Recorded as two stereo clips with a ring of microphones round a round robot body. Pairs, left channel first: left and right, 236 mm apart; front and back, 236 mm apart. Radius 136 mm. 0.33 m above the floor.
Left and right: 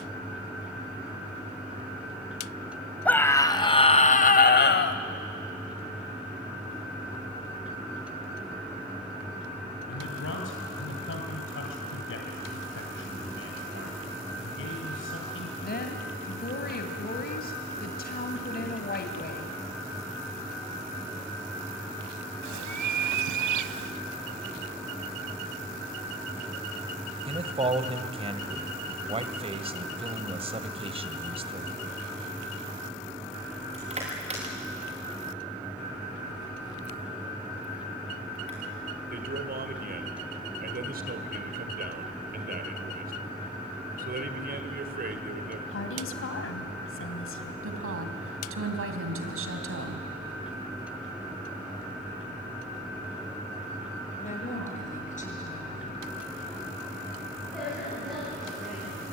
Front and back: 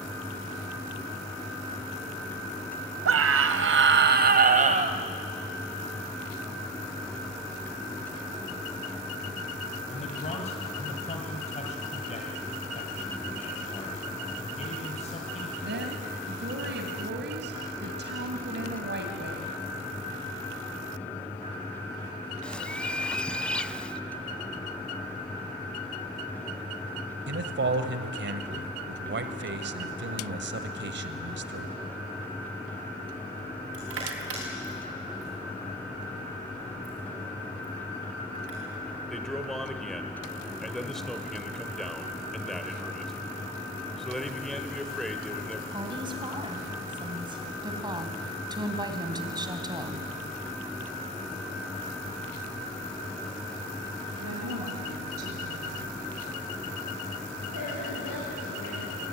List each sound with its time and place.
3.0 s a scream: 175° left, 2 m; by 5.0 s 115° left, 2.0 m
9.9 s a man speaking: 60° left, 2.5 m
15.6 s a woman speaking: 135° left, 2.0 m
22.4 s a bird: 85° right, 0.6 m
27.3 s a man speaking: 150° right, 1.7 m
33.7 s crushing: 150° right, 8.5 m
39.1 s a man speaking: 85° right, 1.7 m
45.7 s a woman speaking: 110° left, 2 m
47.6 s a woman speaking: 110° right, 3 m
54.2 s a woman speaking: 150° left, 6.5 m
57.5 s a woman speaking: straight ahead, 9 m